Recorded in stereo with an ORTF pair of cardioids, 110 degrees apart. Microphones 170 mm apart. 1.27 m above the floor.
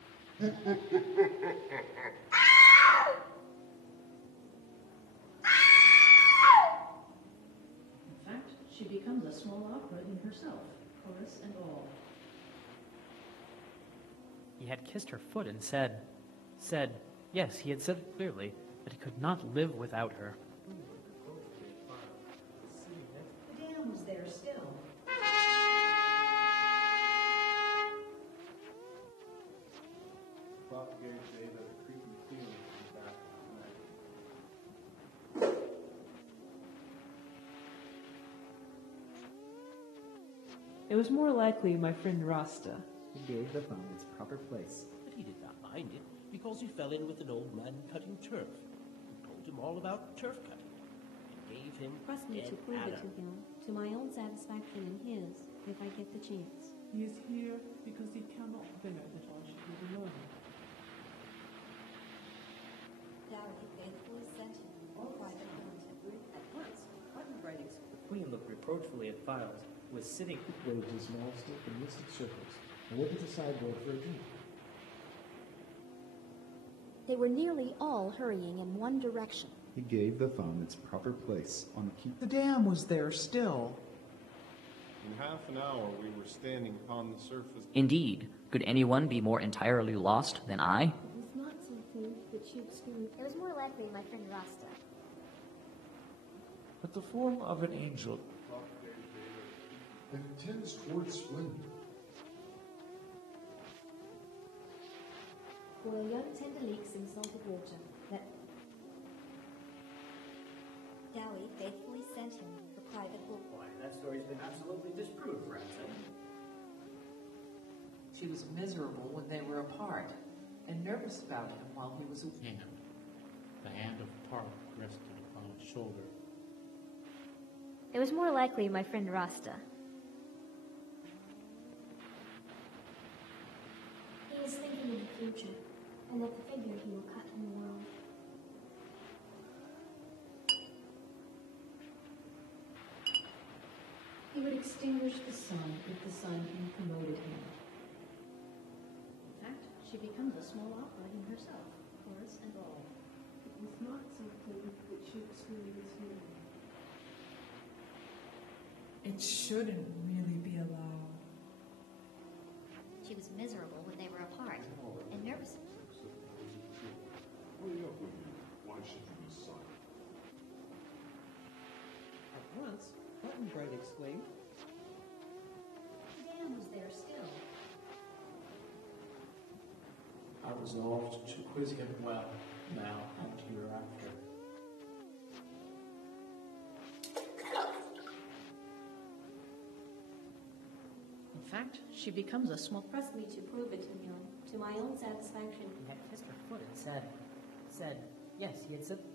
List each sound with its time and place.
0.4 s laughter: 35° right, 1.9 m; by 2.2 s 10° left, 1.6 m
2.3 s a scream: 20° left, 0.6 m
8.1 s a woman speaking: 55° right, 6 m
14.6 s a man speaking: 5° right, 0.6 m
20.5 s a man speaking: 25° right, 5.5 m
23.5 s a woman speaking: 50° right, 7 m
25.1 s a trumpet: 70° left, 1.6 m
30.5 s a man speaking: 30° right, 2 m
35.4 s a whoosh: 15° right, 1.5 m
40.9 s a woman speaking: 40° left, 0.6 m
43.1 s a man speaking: 10° right, 1.1 m
45.1 s a man speaking: 40° left, 0.8 m
52.1 s a woman speaking: 45° left, 0.8 m
56.9 s a woman speaking: 45° right, 1.2 m
63.3 s a woman speaking: 30° left, 2.5 m
65.0 s a woman speaking: 45° right, 3 m
66.3 s a woman speaking: 10° right, 2.5 m
67.9 s a man speaking: 50° right, 1.4 m
70.5 s a man speaking: 45° left, 1.2 m
77.1 s a woman speaking: 25° right, 0.5 m
79.8 s a man speaking: 50° right, 0.8 m
82.2 s a woman speaking: 25° left, 0.9 m
85.0 s a man speaking: 50° right, 1.1 m
87.8 s a man speaking: straight ahead, 0.6 m
91.0 s a woman speaking: 30° right, 1.2 m
93.2 s a woman speaking: 20° left, 1.1 m
96.8 s a man speaking: 30° right, 0.8 m
98.3 s a man speaking: 20° left, 2.5 m
100.1 s a man speaking: 20° right, 4 m
105.8 s a woman speaking: 45° left, 1.2 m
107.2 s chewing: 45° left, 0.5 m
111.1 s a woman speaking: 35° left, 1.7 m
113.5 s a man speaking: 10° right, 4.5 m
118.1 s a woman speaking: 20° right, 3 m
122.4 s a man speaking: 50° left, 1.3 m
127.9 s a woman speaking: 5° right, 0.7 m
134.3 s a woman speaking: 60° right, 6 m
140.5 s a clink: 60° right, 0.8 m
144.3 s a woman speaking: 65° right, 5 m
149.2 s a woman speaking: 55° left, 1.5 m
153.4 s a woman speaking: straight ahead, 2.5 m
159.0 s a woman speaking: 65° left, 1.9 m
163.0 s a woman speaking: 65° left, 1.6 m
164.6 s a man speaking: 25° right, 6 m
167.6 s a man speaking: 5° left, 3 m
172.3 s a woman speaking: 50° left, 0.8 m
176.2 s a woman speaking: 65° right, 7 m
180.4 s a woman speaking: 60° right, 5.5 m
187.0 s a splash: straight ahead, 4 m
191.3 s a woman speaking: 65° right, 0.8 m
192.9 s a woman speaking: 65° right, 2.5 m
195.8 s a man speaking: 20° right, 1.5 m